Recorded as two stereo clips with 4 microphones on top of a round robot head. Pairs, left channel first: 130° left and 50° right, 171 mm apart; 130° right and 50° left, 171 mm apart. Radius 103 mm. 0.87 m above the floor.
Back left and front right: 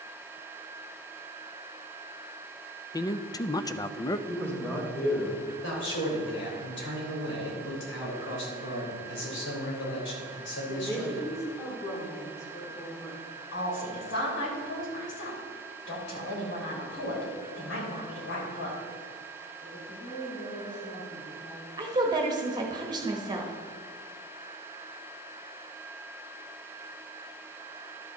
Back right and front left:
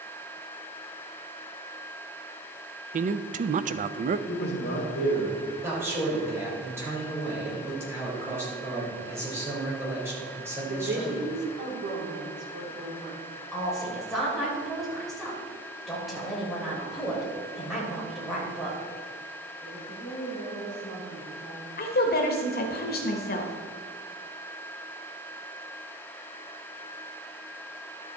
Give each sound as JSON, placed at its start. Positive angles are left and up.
{"t": 2.9, "sound": "a man speaking", "azimuth_deg": 70, "distance_m": 0.6}
{"t": 4.3, "sound": "a man speaking", "azimuth_deg": -150, "distance_m": 2.5}
{"t": 5.6, "sound": "a man speaking", "azimuth_deg": 125, "distance_m": 4.0}
{"t": 10.6, "sound": "a woman speaking", "azimuth_deg": 55, "distance_m": 3.0}
{"t": 13.5, "sound": "a woman speaking", "azimuth_deg": 140, "distance_m": 3.5}
{"t": 19.6, "sound": "a woman speaking", "azimuth_deg": 125, "distance_m": 4.5}
{"t": 21.8, "sound": "a woman speaking", "azimuth_deg": -115, "distance_m": 1.1}